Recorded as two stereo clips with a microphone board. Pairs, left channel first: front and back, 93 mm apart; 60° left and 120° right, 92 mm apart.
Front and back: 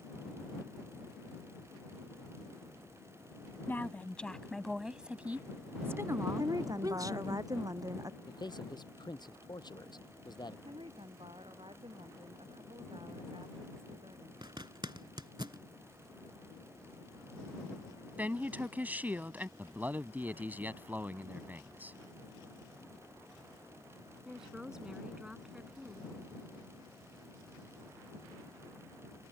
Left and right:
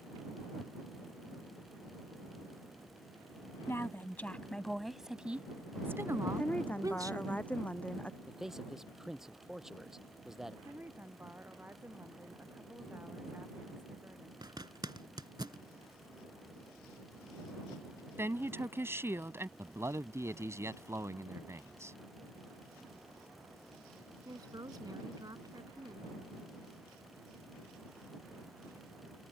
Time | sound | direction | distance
3.7 | a woman speaking | 45° left | ?
6.4 | a woman speaking | 135° left | ?
8.3 | a man speaking | 35° right | ?
10.7 | a woman speaking | 170° left | ?
14.4 | a zipper | 150° right | ?
18.2 | a woman speaking | 130° right | ?
19.6 | a man speaking | 130° right | ?
24.2 | a woman speaking | 100° right | ?